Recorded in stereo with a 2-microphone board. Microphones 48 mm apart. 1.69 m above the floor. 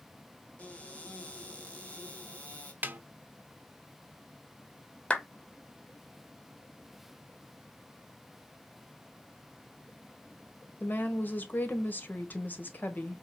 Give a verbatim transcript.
The man was as great a mystery to Missus Kebby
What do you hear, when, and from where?
0.6 s a cupboard door: 30° left (ahead or behind), 2 m
2.8 s a snare drum: 40° right (ahead or behind), 0.6 m
5.1 s a clap: 25° left (ahead or behind), 1.2 m
10.8 s a woman speaking: 40° left (ahead or behind), 1.3 m